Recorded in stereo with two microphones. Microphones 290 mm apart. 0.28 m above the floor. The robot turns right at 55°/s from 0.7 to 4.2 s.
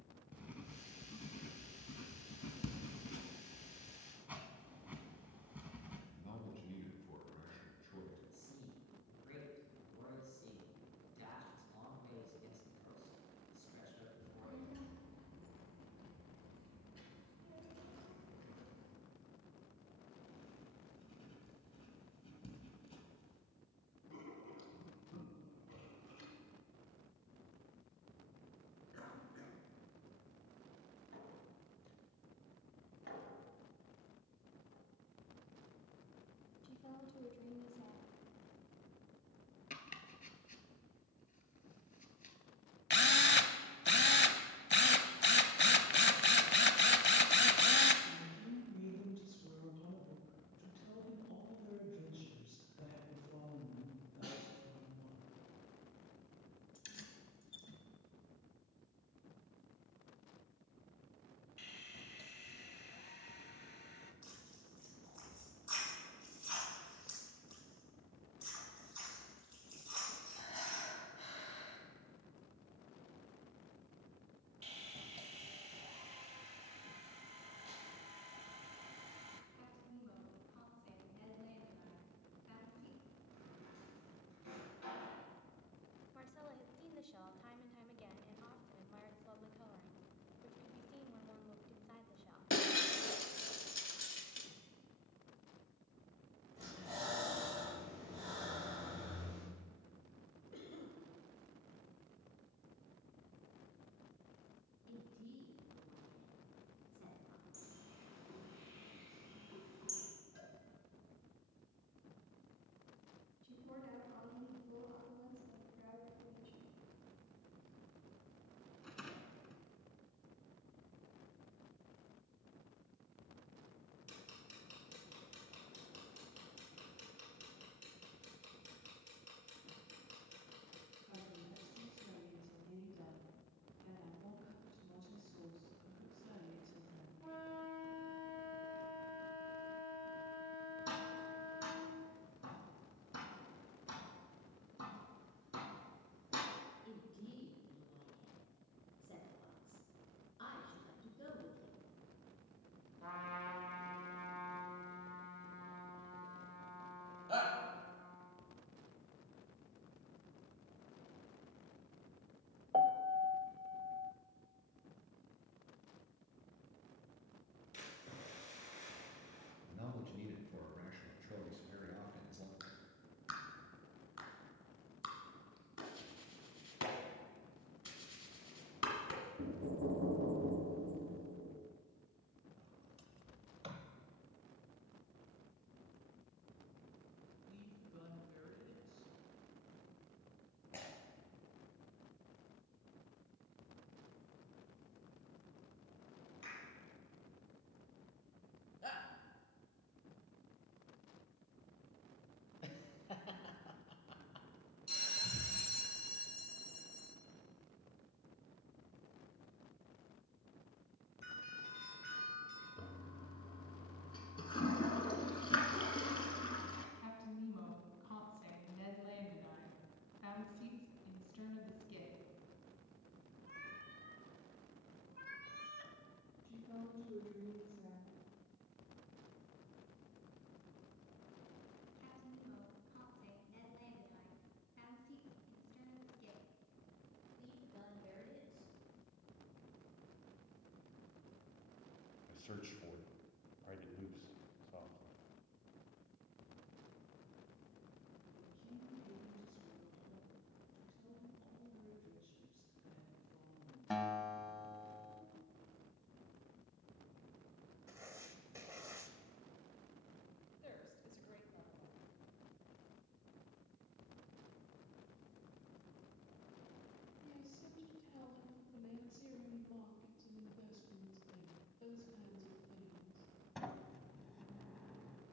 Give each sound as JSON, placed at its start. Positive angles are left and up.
{"t": 0.3, "sound": "writing", "side_deg": -5, "distance_m": 1.3}
{"t": 6.1, "sound": "a man speaking", "side_deg": 25, "distance_m": 1.6}
{"t": 8.3, "sound": "a man speaking", "side_deg": 70, "distance_m": 5.0}
{"t": 14.2, "sound": "a child speaking", "side_deg": -50, "distance_m": 3.5}
{"t": 20.2, "sound": "writing", "side_deg": 20, "distance_m": 1.8}
{"t": 24.1, "sound": "writing", "side_deg": 50, "distance_m": 2.5}
{"t": 28.9, "sound": "a cough", "side_deg": 60, "distance_m": 3.0}
{"t": 31.1, "sound": "a clink", "side_deg": -45, "distance_m": 1.5}
{"t": 36.6, "sound": "a woman speaking", "side_deg": 20, "distance_m": 1.5}
{"t": 39.7, "sound": "chopping", "side_deg": 30, "distance_m": 0.8}
{"t": 42.9, "sound": "a drill", "side_deg": 40, "distance_m": 0.6}
{"t": 48.0, "sound": "a woman speaking", "side_deg": 45, "distance_m": 4.0}
{"t": 54.2, "sound": "a snare drum", "side_deg": -55, "distance_m": 4.0}
{"t": 56.8, "sound": "keys jangling", "side_deg": 40, "distance_m": 1.2}
{"t": 61.6, "sound": "sawing", "side_deg": 35, "distance_m": 0.7}
{"t": 64.2, "sound": "tearing paper", "side_deg": 65, "distance_m": 6.0}
{"t": 70.3, "sound": "breathing", "side_deg": 20, "distance_m": 1.6}
{"t": 74.6, "sound": "sawing", "side_deg": -20, "distance_m": 0.8}
{"t": 79.5, "sound": "a woman speaking", "side_deg": -60, "distance_m": 4.0}
{"t": 83.3, "sound": "a drawer", "side_deg": -70, "distance_m": 3.0}
{"t": 86.1, "sound": "a woman speaking", "side_deg": 0, "distance_m": 1.0}
{"t": 92.5, "sound": "breaking glass", "side_deg": 45, "distance_m": 1.1}
{"t": 96.6, "sound": "breathing", "side_deg": -10, "distance_m": 4.0}
{"t": 100.5, "sound": "a cough", "side_deg": 30, "distance_m": 1.1}
{"t": 104.9, "sound": "a woman speaking", "side_deg": -70, "distance_m": 2.5}
{"t": 107.5, "sound": "a bird", "side_deg": -10, "distance_m": 3.0}
{"t": 110.3, "sound": "a cowbell", "side_deg": -50, "distance_m": 2.0}
{"t": 113.4, "sound": "a woman speaking", "side_deg": -50, "distance_m": 2.5}
{"t": 118.8, "sound": "a rattle", "side_deg": 0, "distance_m": 1.2}
{"t": 124.1, "sound": "ticking", "side_deg": -55, "distance_m": 2.5}
{"t": 131.1, "sound": "a woman speaking", "side_deg": -65, "distance_m": 2.5}
{"t": 137.2, "sound": "a flute", "side_deg": -15, "distance_m": 4.0}
{"t": 140.9, "sound": "tapping", "side_deg": -60, "distance_m": 2.5}
{"t": 146.8, "sound": "a woman speaking", "side_deg": 15, "distance_m": 4.0}
{"t": 153.0, "sound": "a trumpet", "side_deg": -20, "distance_m": 4.5}
{"t": 157.3, "sound": "a shout", "side_deg": -20, "distance_m": 1.9}
{"t": 162.7, "sound": "a piano", "side_deg": -25, "distance_m": 0.6}
{"t": 167.7, "sound": "a splash", "side_deg": 25, "distance_m": 1.8}
{"t": 169.6, "sound": "a man speaking", "side_deg": -35, "distance_m": 1.4}
{"t": 172.6, "sound": "a clap", "side_deg": 55, "distance_m": 1.8}
{"t": 179.4, "sound": "knocking", "side_deg": -50, "distance_m": 1.5}
{"t": 182.6, "sound": "a sliding door", "side_deg": -20, "distance_m": 1.1}
{"t": 187.5, "sound": "a woman speaking", "side_deg": -65, "distance_m": 3.0}
{"t": 190.7, "sound": "breaking glass", "side_deg": 5, "distance_m": 3.0}
{"t": 196.4, "sound": "a clap", "side_deg": 40, "distance_m": 5.5}
{"t": 198.8, "sound": "a shout", "side_deg": 30, "distance_m": 0.9}
{"t": 202.6, "sound": "laughter", "side_deg": 20, "distance_m": 0.9}
{"t": 204.9, "sound": "a bell", "side_deg": -65, "distance_m": 3.0}
{"t": 211.2, "sound": "a doorbell", "side_deg": -35, "distance_m": 4.0}
{"t": 212.8, "sound": "a toilet flushing", "side_deg": 15, "distance_m": 1.4}
{"t": 216.9, "sound": "a woman speaking", "side_deg": 55, "distance_m": 2.5}
{"t": 223.5, "sound": "a cat meowing", "side_deg": -35, "distance_m": 0.8}
{"t": 226.4, "sound": "a woman speaking", "side_deg": -10, "distance_m": 3.0}
{"t": 232.0, "sound": "a woman speaking", "side_deg": 35, "distance_m": 2.5}
{"t": 237.4, "sound": "a woman speaking", "side_deg": 0, "distance_m": 5.0}
{"t": 242.3, "sound": "a man speaking", "side_deg": 25, "distance_m": 1.0}
{"t": 248.3, "sound": "a woman speaking", "side_deg": -45, "distance_m": 4.5}
{"t": 253.9, "sound": "a guitar", "side_deg": 0, "distance_m": 0.8}
{"t": 257.9, "sound": "writing", "side_deg": -10, "distance_m": 0.9}
{"t": 260.6, "sound": "a woman speaking", "side_deg": 25, "distance_m": 1.4}
{"t": 267.2, "sound": "a woman speaking", "side_deg": 25, "distance_m": 1.5}
{"t": 273.6, "sound": "a sliding door", "side_deg": 0, "distance_m": 0.8}